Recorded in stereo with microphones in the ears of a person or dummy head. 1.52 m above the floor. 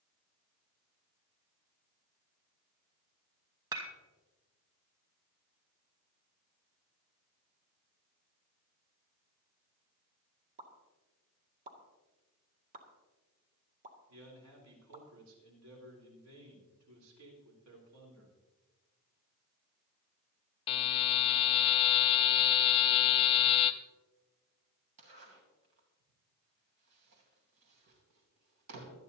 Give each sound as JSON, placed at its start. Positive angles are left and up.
{"t": 3.7, "sound": "dishes clattering", "side_deg": -20, "distance_m": 1.1}
{"t": 10.6, "sound": "a pop", "side_deg": -40, "distance_m": 2.0}
{"t": 14.1, "sound": "a man speaking", "side_deg": -80, "distance_m": 4.0}
{"t": 20.7, "sound": "a buzzer", "side_deg": 30, "distance_m": 0.8}
{"t": 25.0, "sound": "a zipper", "side_deg": -60, "distance_m": 2.5}